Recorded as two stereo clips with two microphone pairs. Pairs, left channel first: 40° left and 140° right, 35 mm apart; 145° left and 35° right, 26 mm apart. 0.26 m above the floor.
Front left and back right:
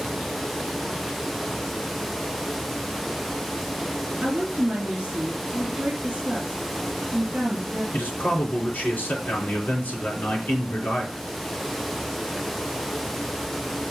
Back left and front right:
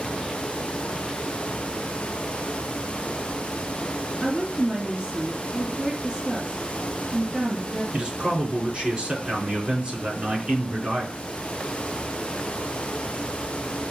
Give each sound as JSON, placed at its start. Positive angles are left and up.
{"t": 4.2, "sound": "a woman speaking", "azimuth_deg": -85, "distance_m": 3.0}
{"t": 7.9, "sound": "a man speaking", "azimuth_deg": 10, "distance_m": 4.0}